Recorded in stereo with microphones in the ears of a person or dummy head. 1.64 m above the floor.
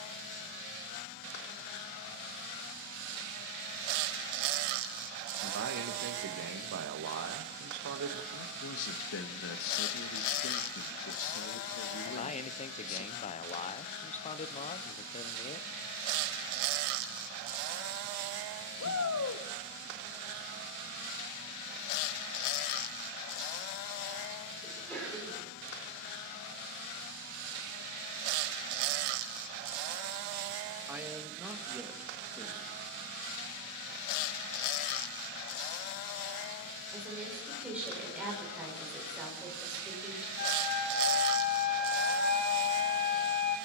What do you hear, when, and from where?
5.4 s a man speaking: 60° right (ahead or behind), 1.6 m
8.3 s a man speaking: 70° left (ahead or behind), 1.5 m
12.0 s a man speaking: 40° left (ahead or behind), 0.9 m
18.8 s a shout: 70° left (ahead or behind), 1.5 m
24.6 s a sneeze: 10° left (ahead or behind), 6.5 m
30.9 s a man speaking: 5° right (ahead or behind), 1.8 m
36.9 s a woman speaking: 5° right (ahead or behind), 7 m
40.4 s a flute: 55° left (ahead or behind), 6 m